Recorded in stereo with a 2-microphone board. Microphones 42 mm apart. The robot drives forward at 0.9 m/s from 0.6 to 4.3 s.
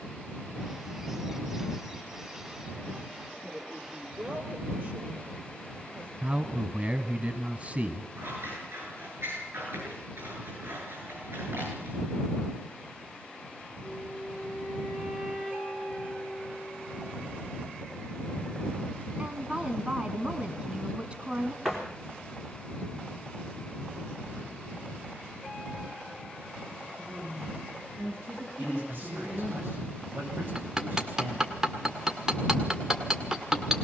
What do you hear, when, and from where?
3.4 s a woman speaking: 35° right (ahead or behind), 3.5 m; by 6.1 s 30° right (ahead or behind), 4 m
6.2 s a man speaking: 30° right (ahead or behind), 1.1 m
8.2 s scissors: 60° right (ahead or behind), 10 m
13.8 s a flute: 20° left (ahead or behind), 7 m
19.2 s a woman speaking: 25° right (ahead or behind), 1.6 m
21.6 s a door slam: 5° right (ahead or behind), 4 m
27.0 s a woman speaking: 55° right (ahead or behind), 7.5 m
28.6 s a man speaking: 40° right (ahead or behind), 9.5 m
30.6 s hammering: 10° right (ahead or behind), 1.8 m